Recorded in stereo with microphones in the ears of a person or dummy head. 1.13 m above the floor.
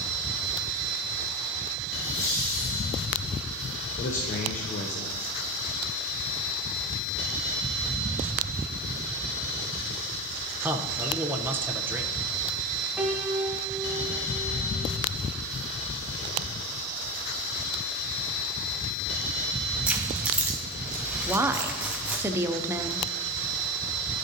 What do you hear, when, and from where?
1.9 s laughter: 60° left (ahead or behind), 3.5 m; by 3.2 s 35° left (ahead or behind), 4 m
4.0 s a man speaking: 40° left (ahead or behind), 0.8 m
10.6 s a man speaking: 10° right (ahead or behind), 0.6 m
13.0 s a piano: 5° right (ahead or behind), 0.9 m
19.9 s keys jangling: 5° right (ahead or behind), 0.7 m
21.3 s a woman speaking: 15° right (ahead or behind), 0.6 m